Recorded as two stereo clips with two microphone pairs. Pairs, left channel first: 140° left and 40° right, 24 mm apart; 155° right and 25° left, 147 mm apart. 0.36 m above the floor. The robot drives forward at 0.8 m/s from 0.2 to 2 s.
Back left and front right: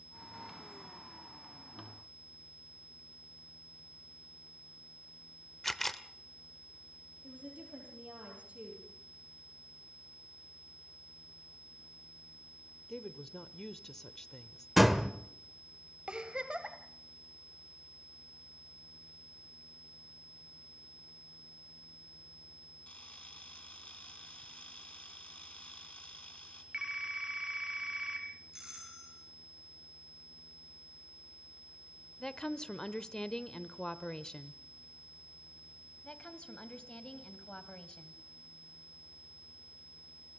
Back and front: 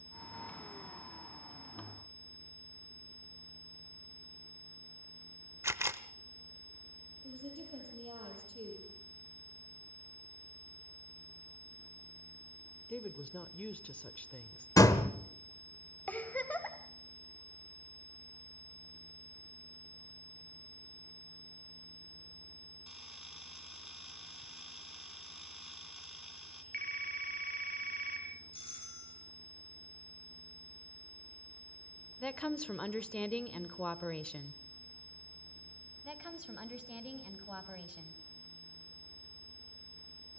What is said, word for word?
There was a difference in the eyes, too. David was not used to such things. That comes from understanding and cooperation. That comes from understanding and cooperation.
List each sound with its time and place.
5.6 s a camera shutter: 75° left, 0.9 m
7.2 s a woman speaking: 25° right, 8 m
12.9 s a woman speaking: 145° left, 1.0 m
14.8 s a door slam: 125° right, 1.0 m
16.1 s a giggle: 80° right, 2 m
22.9 s a camera shutter: 110° left, 3 m
26.7 s a phone ringing: 20° left, 3.5 m
28.5 s a doorbell: 105° right, 9 m
32.2 s a woman speaking: 130° left, 0.9 m
36.0 s a woman speaking: 105° left, 2 m